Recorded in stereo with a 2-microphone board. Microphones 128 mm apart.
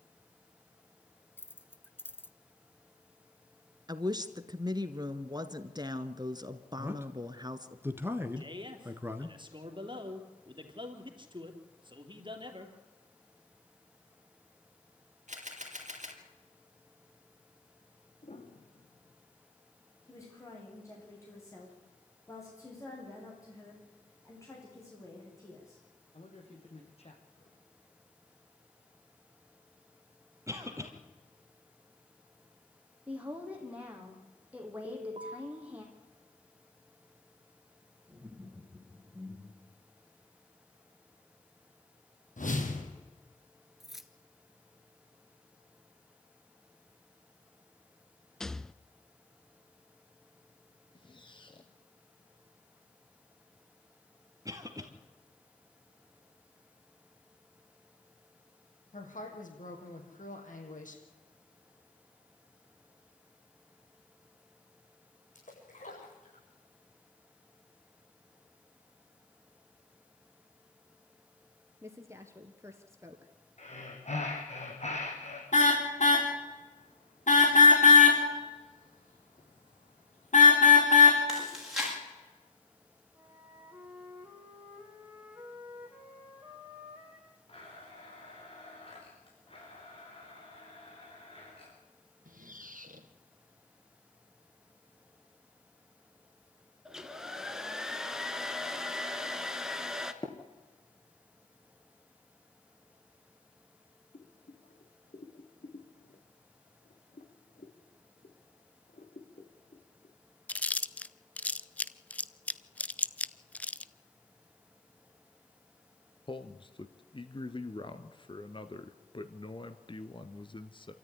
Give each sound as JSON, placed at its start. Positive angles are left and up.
{"t": 1.4, "sound": "keys jangling", "side_deg": 15, "distance_m": 0.8}
{"t": 3.9, "sound": "a woman speaking", "side_deg": -30, "distance_m": 1.2}
{"t": 6.8, "sound": "a man speaking", "side_deg": -15, "distance_m": 1.6}
{"t": 8.4, "sound": "a man speaking", "side_deg": -35, "distance_m": 2.5}
{"t": 15.3, "sound": "a camera shutter", "side_deg": -60, "distance_m": 3.0}
{"t": 18.2, "sound": "a piano", "side_deg": 60, "distance_m": 4.0}
{"t": 20.1, "sound": "a woman speaking", "side_deg": 20, "distance_m": 9.0}
{"t": 26.1, "sound": "a man speaking", "side_deg": 45, "distance_m": 4.5}
{"t": 30.5, "sound": "a cough", "side_deg": -20, "distance_m": 3.5}
{"t": 33.1, "sound": "a woman speaking", "side_deg": -10, "distance_m": 5.0}
{"t": 34.9, "sound": "an alarm", "side_deg": -45, "distance_m": 2.5}
{"t": 38.1, "sound": "laughter", "side_deg": -5, "distance_m": 6.0}
{"t": 42.4, "sound": "a whoosh", "side_deg": 70, "distance_m": 3.5}
{"t": 43.8, "sound": "keys jangling", "side_deg": 0, "distance_m": 1.3}
{"t": 48.4, "sound": "a rattle", "side_deg": 5, "distance_m": 0.5}
{"t": 50.9, "sound": "a squeak", "side_deg": 35, "distance_m": 1.6}
{"t": 54.5, "sound": "a cough", "side_deg": -25, "distance_m": 3.0}
{"t": 58.9, "sound": "a woman speaking", "side_deg": 70, "distance_m": 4.5}
{"t": 65.3, "sound": "a splash", "side_deg": 70, "distance_m": 8.0}
{"t": 71.8, "sound": "a woman speaking", "side_deg": -20, "distance_m": 1.6}
{"t": 73.6, "sound": "breathing", "side_deg": 55, "distance_m": 4.0}
{"t": 75.5, "sound": "a car horn", "side_deg": 60, "distance_m": 5.0}
{"t": 81.3, "sound": "chewing", "side_deg": -5, "distance_m": 9.0}
{"t": 83.1, "sound": "a flute", "side_deg": -10, "distance_m": 4.5}
{"t": 87.5, "sound": "a blender", "side_deg": 40, "distance_m": 8.0}
{"t": 92.2, "sound": "a squeak", "side_deg": -80, "distance_m": 2.5}
{"t": 96.8, "sound": "a hair dryer", "side_deg": -5, "distance_m": 1.3}
{"t": 100.2, "sound": "tapping", "side_deg": 30, "distance_m": 2.0}
{"t": 104.1, "sound": "boiling", "side_deg": 80, "distance_m": 3.0}
{"t": 110.5, "sound": "chewing", "side_deg": 10, "distance_m": 0.5}
{"t": 116.3, "sound": "a man speaking", "side_deg": 35, "distance_m": 1.3}